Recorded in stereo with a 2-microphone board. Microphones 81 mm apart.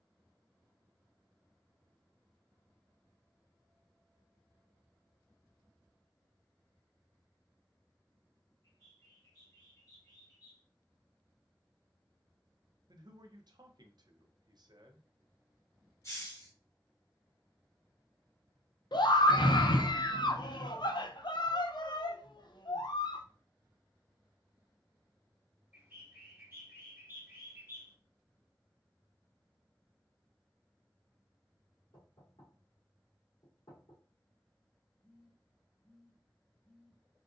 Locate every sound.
8.6 s a bird: 40° left (ahead or behind), 1.8 m
12.9 s a man speaking: 55° right (ahead or behind), 0.6 m
16.0 s a hiss: 40° left (ahead or behind), 2.5 m
18.9 s a scream: 60° left (ahead or behind), 0.5 m
25.7 s a bird: 25° right (ahead or behind), 1.0 m
31.9 s knocking: 70° left (ahead or behind), 2.5 m
35.0 s a phone buzzing: 20° left (ahead or behind), 1.3 m